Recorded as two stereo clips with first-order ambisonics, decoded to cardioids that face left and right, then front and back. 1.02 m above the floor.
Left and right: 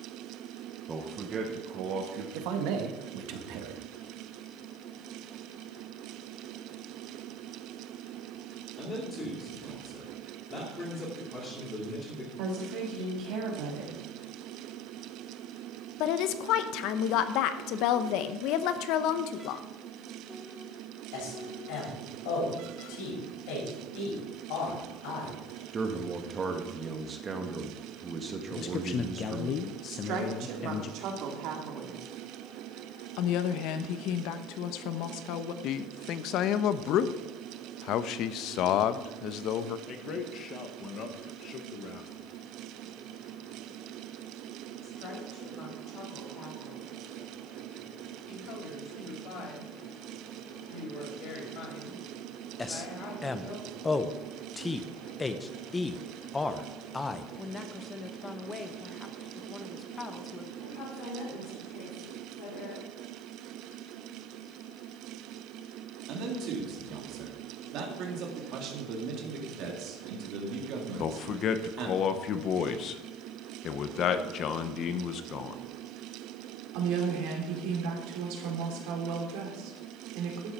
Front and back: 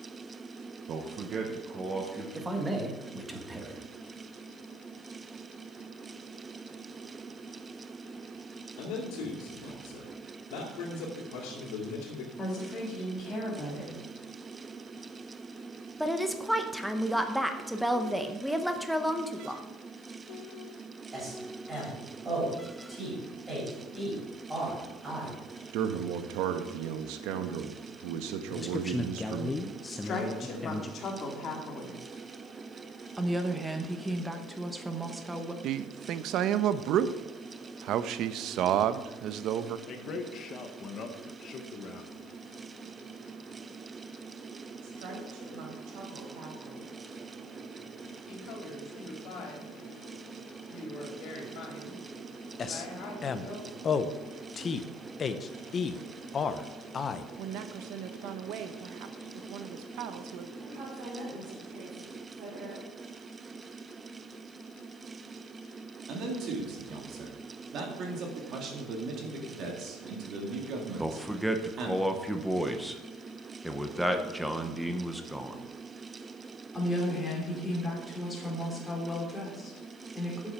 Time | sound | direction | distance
0.9 | a man speaking | 155° right | 1.0 m
2.3 | a man speaking | 100° right | 1.5 m
8.8 | a man speaking | 20° left | 2.5 m
12.4 | a woman speaking | 70° right | 2.5 m
16.0 | a woman speaking | 90° left | 0.8 m
21.1 | a man speaking | 100° left | 6.5 m
25.7 | a man speaking | 155° right | 1.0 m
28.5 | a man speaking | 70° left | 0.5 m
29.9 | a woman speaking | 55° right | 2.0 m
33.2 | a woman speaking | 100° left | 0.9 m
35.6 | a man speaking | 135° left | 0.6 m
39.9 | a man speaking | 45° left | 1.2 m
44.8 | a woman speaking | 145° left | 4.5 m
48.3 | a woman speaking | 45° left | 3 m
52.6 | a man speaking | 25° left | 0.6 m
57.4 | a woman speaking | 160° left | 0.9 m
60.6 | a woman speaking | 125° left | 4 m
66.1 | a man speaking | 130° right | 2.0 m
71.0 | a man speaking | 95° left | 0.8 m
76.7 | a woman speaking | 85° right | 3 m